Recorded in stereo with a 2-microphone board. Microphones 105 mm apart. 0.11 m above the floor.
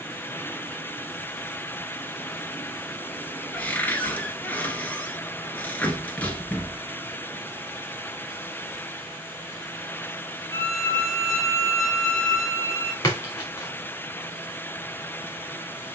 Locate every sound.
3.5 s a cupboard door: 15° left (ahead or behind), 1.3 m
10.5 s a violin: 30° left (ahead or behind), 2.5 m
13.0 s a splash: 35° left (ahead or behind), 2.5 m